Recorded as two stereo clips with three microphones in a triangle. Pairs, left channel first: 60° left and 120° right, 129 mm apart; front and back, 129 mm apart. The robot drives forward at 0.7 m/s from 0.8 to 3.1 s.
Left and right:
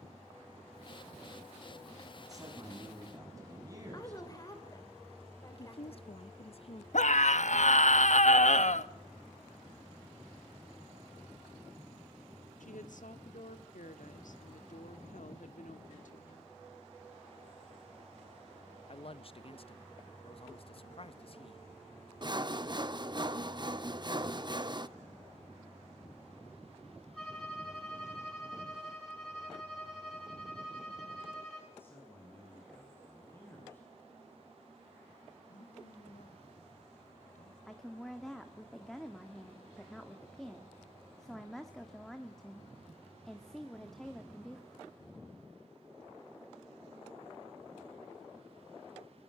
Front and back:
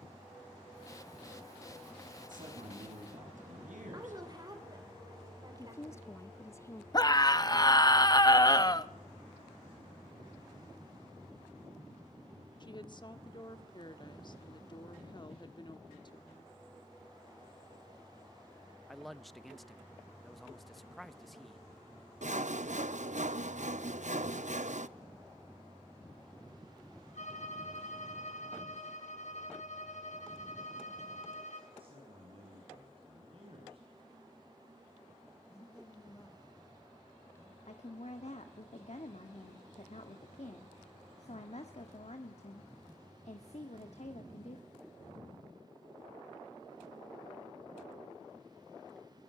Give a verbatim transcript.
Ah! She had sought the door of paradise, and the door of hell had been opened to her. I lunged against him. I was almost as surprised as he. I can wear that with a gun in my hand, but not with a pen. So I must go to Lonnington and see what a tailor can do.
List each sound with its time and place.
2.2 s a man speaking: 175° left, 7.5 m
3.9 s a woman speaking: 120° left, 4 m
5.5 s a woman speaking: 60° left, 0.5 m
6.9 s a scream: 55° left, 0.9 m
12.6 s a woman speaking: 55° left, 1.7 m
18.9 s a man speaking: 90° left, 0.5 m
22.2 s sawing: 170° right, 0.7 m
27.1 s a violin: 25° right, 8 m
31.7 s a man speaking: 135° left, 7.5 m
35.5 s a woman speaking: 70° left, 4.5 m
37.7 s a woman speaking: 25° right, 1.5 m